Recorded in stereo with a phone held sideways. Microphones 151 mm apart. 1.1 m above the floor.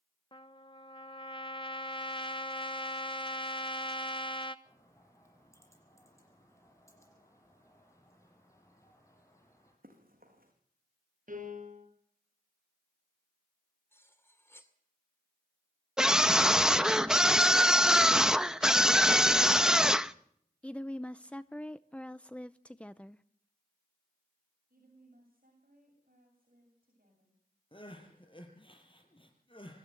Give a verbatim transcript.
Either we must separate or else live together. Either we must separate or else live together.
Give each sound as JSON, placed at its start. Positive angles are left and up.
{"t": 0.3, "sound": "a trumpet", "side_deg": 35, "distance_m": 1.2}
{"t": 4.7, "sound": "a bird", "side_deg": 20, "distance_m": 6.5}
{"t": 9.8, "sound": "running footsteps", "side_deg": -75, "distance_m": 5.5}
{"t": 11.3, "sound": "a piano", "side_deg": -60, "distance_m": 7.0}
{"t": 13.9, "sound": "cutlery clinking", "side_deg": 15, "distance_m": 2.0}
{"t": 16.0, "sound": "a scream", "side_deg": -5, "distance_m": 1.1}
{"t": 20.6, "sound": "a woman speaking", "side_deg": 10, "distance_m": 0.6}
{"t": 24.7, "sound": "a woman speaking", "side_deg": -75, "distance_m": 7.5}
{"t": 27.7, "sound": "crying", "side_deg": 35, "distance_m": 4.5}